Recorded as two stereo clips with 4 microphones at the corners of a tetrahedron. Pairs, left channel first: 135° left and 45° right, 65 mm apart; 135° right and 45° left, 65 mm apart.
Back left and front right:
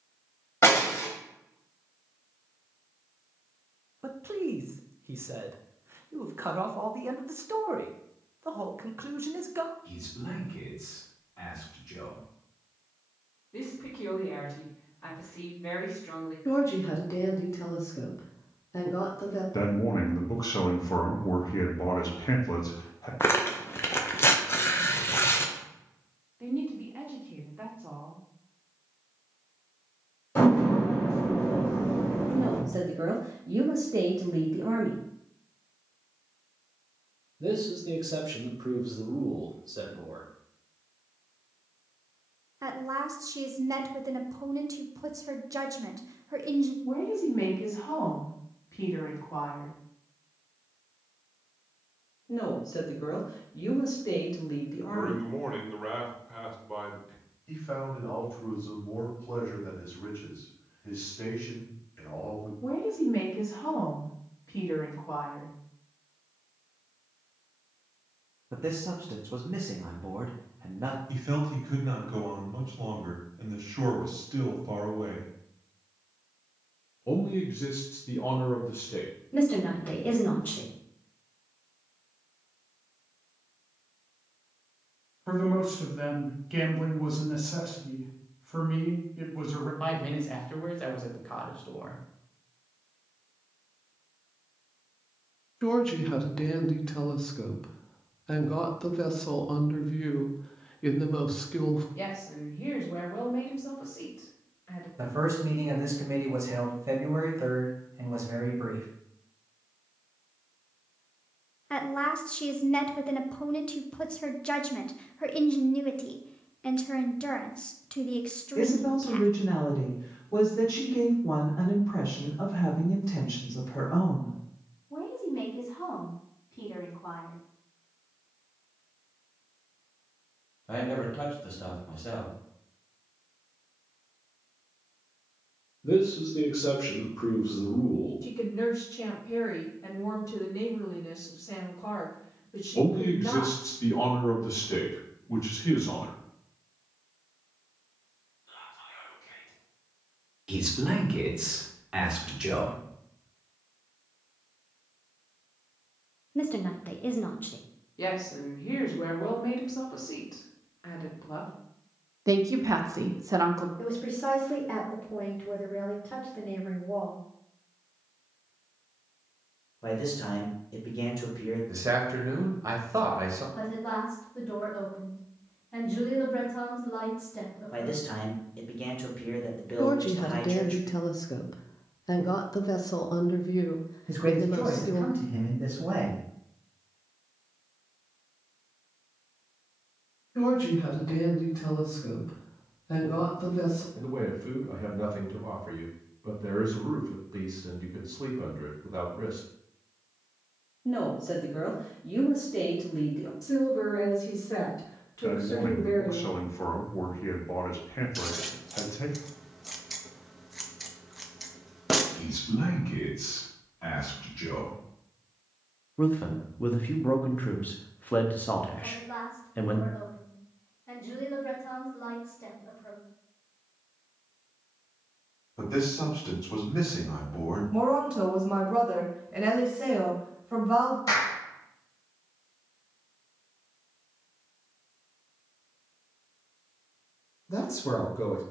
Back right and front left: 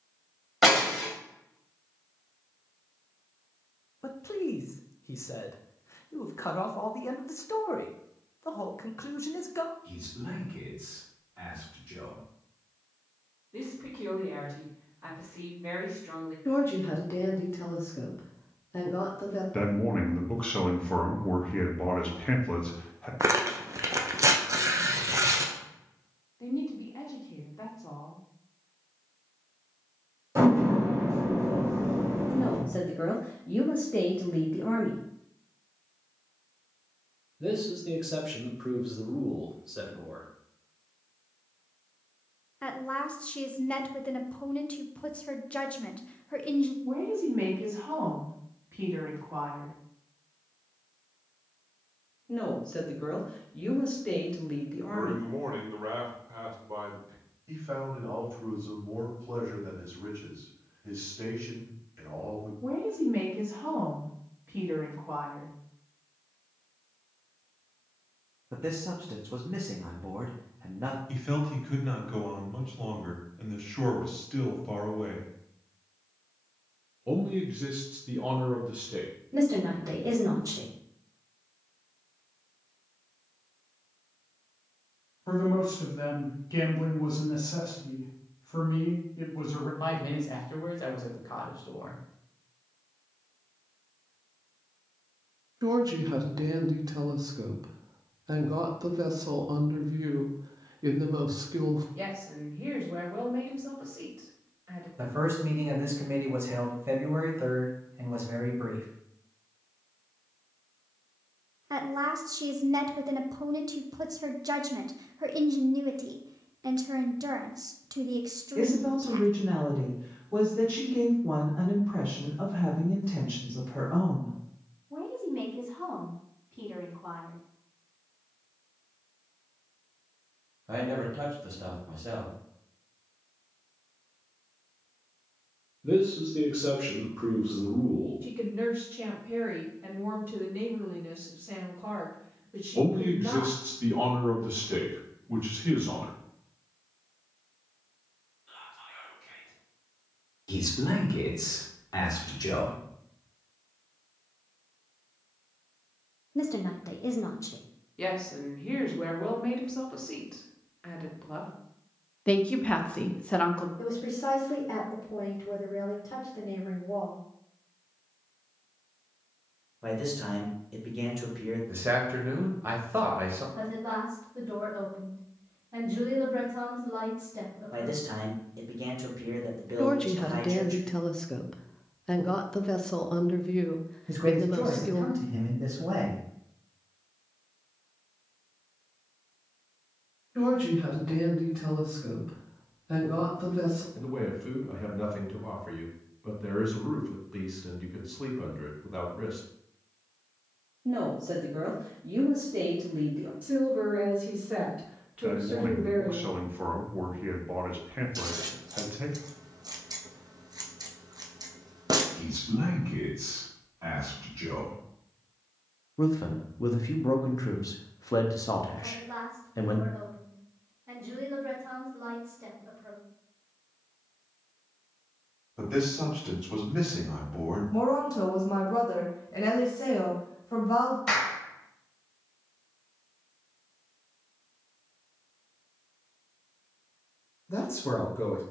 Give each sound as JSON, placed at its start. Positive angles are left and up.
{"t": 0.6, "sound": "breaking glass", "azimuth_deg": 125, "distance_m": 1.7}
{"t": 4.0, "sound": "a man speaking", "azimuth_deg": -95, "distance_m": 0.5}
{"t": 9.8, "sound": "a man speaking", "azimuth_deg": 110, "distance_m": 2.5}
{"t": 13.5, "sound": "a woman speaking", "azimuth_deg": 95, "distance_m": 2.0}
{"t": 16.4, "sound": "a woman speaking", "azimuth_deg": 175, "distance_m": 0.8}
{"t": 19.5, "sound": "a man speaking", "azimuth_deg": 150, "distance_m": 0.7}
{"t": 23.2, "sound": "tearing paper", "azimuth_deg": 85, "distance_m": 0.5}
{"t": 26.4, "sound": "a woman speaking", "azimuth_deg": -110, "distance_m": 1.1}
{"t": 30.4, "sound": "a door slam", "azimuth_deg": 80, "distance_m": 1.8}
{"t": 32.3, "sound": "a woman speaking", "azimuth_deg": -70, "distance_m": 0.6}
{"t": 37.4, "sound": "a man speaking", "azimuth_deg": -40, "distance_m": 1.4}
{"t": 42.6, "sound": "a woman speaking", "azimuth_deg": -65, "distance_m": 0.5}
{"t": 46.9, "sound": "a woman speaking", "azimuth_deg": 95, "distance_m": 1.3}
{"t": 52.3, "sound": "a woman speaking", "azimuth_deg": 150, "distance_m": 1.3}
{"t": 54.9, "sound": "a man speaking", "azimuth_deg": 45, "distance_m": 1.1}
{"t": 57.5, "sound": "a man speaking", "azimuth_deg": 85, "distance_m": 2.5}
{"t": 62.6, "sound": "a woman speaking", "azimuth_deg": 100, "distance_m": 1.9}
{"t": 68.5, "sound": "a man speaking", "azimuth_deg": -10, "distance_m": 0.6}
{"t": 71.1, "sound": "a man speaking", "azimuth_deg": -55, "distance_m": 1.3}
{"t": 77.1, "sound": "a man speaking", "azimuth_deg": 105, "distance_m": 0.5}
{"t": 79.3, "sound": "a woman speaking", "azimuth_deg": 70, "distance_m": 1.7}
{"t": 85.3, "sound": "a man speaking", "azimuth_deg": -130, "distance_m": 1.4}
{"t": 89.8, "sound": "a man speaking", "azimuth_deg": -150, "distance_m": 1.1}
{"t": 95.6, "sound": "a woman speaking", "azimuth_deg": 55, "distance_m": 0.7}
{"t": 102.0, "sound": "a woman speaking", "azimuth_deg": 95, "distance_m": 2.5}
{"t": 105.0, "sound": "a man speaking", "azimuth_deg": -5, "distance_m": 1.0}
{"t": 111.7, "sound": "a woman speaking", "azimuth_deg": 60, "distance_m": 0.5}
{"t": 118.5, "sound": "a woman speaking", "azimuth_deg": 105, "distance_m": 2.5}
{"t": 124.9, "sound": "a woman speaking", "azimuth_deg": 105, "distance_m": 2.0}
{"t": 130.7, "sound": "a man speaking", "azimuth_deg": 75, "distance_m": 1.9}
{"t": 135.8, "sound": "a man speaking", "azimuth_deg": 120, "distance_m": 1.2}
{"t": 138.2, "sound": "a woman speaking", "azimuth_deg": 100, "distance_m": 1.9}
{"t": 142.8, "sound": "a man speaking", "azimuth_deg": 95, "distance_m": 1.5}
{"t": 148.5, "sound": "whispering", "azimuth_deg": 130, "distance_m": 1.4}
{"t": 150.5, "sound": "a man speaking", "azimuth_deg": -120, "distance_m": 1.2}
{"t": 156.3, "sound": "a woman speaking", "azimuth_deg": -165, "distance_m": 0.6}
{"t": 158.0, "sound": "a woman speaking", "azimuth_deg": 145, "distance_m": 1.2}
{"t": 162.3, "sound": "a woman speaking", "azimuth_deg": -65, "distance_m": 0.6}
{"t": 163.8, "sound": "a woman speaking", "azimuth_deg": -155, "distance_m": 1.0}
{"t": 169.8, "sound": "a man speaking", "azimuth_deg": 130, "distance_m": 1.8}
{"t": 171.7, "sound": "a man speaking", "azimuth_deg": -10, "distance_m": 1.0}
{"t": 173.6, "sound": "a woman speaking", "azimuth_deg": 70, "distance_m": 1.8}
{"t": 177.7, "sound": "a man speaking", "azimuth_deg": 65, "distance_m": 1.3}
{"t": 179.8, "sound": "a woman speaking", "azimuth_deg": 145, "distance_m": 0.5}
{"t": 184.1, "sound": "a man speaking", "azimuth_deg": 10, "distance_m": 1.0}
{"t": 190.3, "sound": "a woman speaking", "azimuth_deg": 130, "distance_m": 2.0}
{"t": 193.9, "sound": "a man speaking", "azimuth_deg": -45, "distance_m": 1.5}
{"t": 200.8, "sound": "a woman speaking", "azimuth_deg": 55, "distance_m": 0.9}
{"t": 203.4, "sound": "a woman speaking", "azimuth_deg": 110, "distance_m": 2.5}
{"t": 205.2, "sound": "a man speaking", "azimuth_deg": 100, "distance_m": 0.8}
{"t": 208.2, "sound": "scissors", "azimuth_deg": 45, "distance_m": 0.5}
{"t": 212.1, "sound": "a man speaking", "azimuth_deg": 90, "distance_m": 1.8}
{"t": 216.0, "sound": "a man speaking", "azimuth_deg": -165, "distance_m": 0.7}
{"t": 218.8, "sound": "a woman speaking", "azimuth_deg": 90, "distance_m": 2.5}
{"t": 225.6, "sound": "a man speaking", "azimuth_deg": 115, "distance_m": 2.5}
{"t": 227.7, "sound": "a woman speaking", "azimuth_deg": -120, "distance_m": 1.6}
{"t": 231.1, "sound": "a clap", "azimuth_deg": 145, "distance_m": 1.5}
{"t": 237.5, "sound": "a man speaking", "azimuth_deg": 175, "distance_m": 1.1}